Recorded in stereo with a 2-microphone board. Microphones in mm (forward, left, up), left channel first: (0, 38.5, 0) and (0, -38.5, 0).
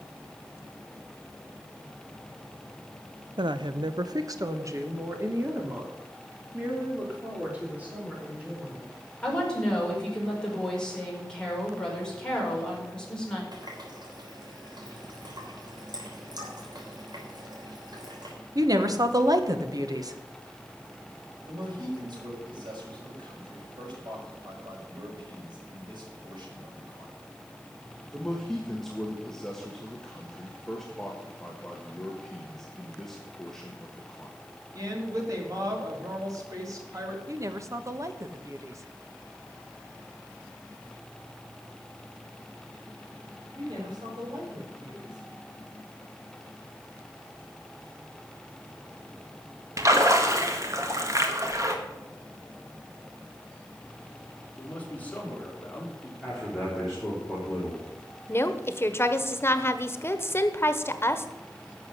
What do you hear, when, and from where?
3.4 s a woman speaking: 70° right (ahead or behind), 0.7 m; by 9.0 s 15° right (ahead or behind), 4.5 m
9.2 s a woman speaking: 10° left (ahead or behind), 5 m
13.5 s a running tap: 65° right (ahead or behind), 3.5 m
18.6 s a woman speaking: 55° right (ahead or behind), 1.3 m
21.4 s a man speaking: 70° right (ahead or behind), 5.5 m
28.1 s a man speaking: 5° left (ahead or behind), 1.5 m
34.8 s a woman speaking: 50° right (ahead or behind), 3 m
37.3 s a woman speaking: 45° right (ahead or behind), 1.1 m
43.5 s a woman speaking: 75° right (ahead or behind), 4.5 m
49.8 s a splash: 40° right (ahead or behind), 1.7 m
54.6 s a man speaking: 20° left (ahead or behind), 4 m
56.2 s a man speaking: centre (ahead or behind), 3.5 m
58.3 s a woman speaking: 30° left (ahead or behind), 1.0 m